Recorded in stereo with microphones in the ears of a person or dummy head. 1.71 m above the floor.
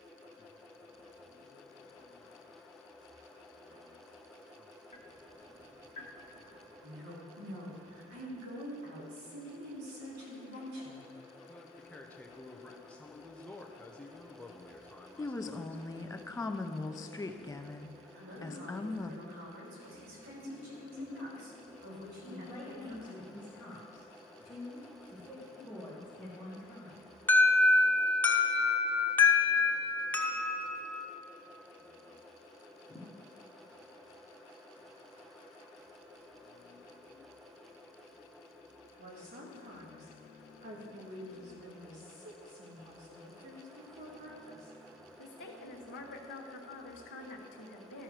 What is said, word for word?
No, no, I am going out simply in search of adventure. But the caretaker will rent some resort as even a lovelier time. He was only a common little street gamin, as unloved. Roberts was his friends of chickens and ducks, for which he had later used his times. Two to fifty boys at one time. Why, sometimes I've believed as many as six impossible things before breakfast. Mistaken as Margaret felt her father's conduct to have been.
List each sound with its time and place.
4.9 s ticking: 30° left (ahead or behind), 1.2 m
6.8 s a woman speaking: 85° right, 3 m
11.5 s a man speaking: 5° left (ahead or behind), 0.7 m
15.2 s a woman speaking: 20° left (ahead or behind), 0.6 m
18.1 s a woman speaking: 75° right (ahead or behind), 3 m
22.3 s a woman speaking: 5° right (ahead or behind), 2 m
27.3 s an alarm: 10° left (ahead or behind), 1.1 m
32.9 s a thud: 10° left (ahead or behind), 2.5 m
39.0 s a woman speaking: 50° right (ahead or behind), 2 m
45.2 s a woman speaking: 60° left (ahead or behind), 1.0 m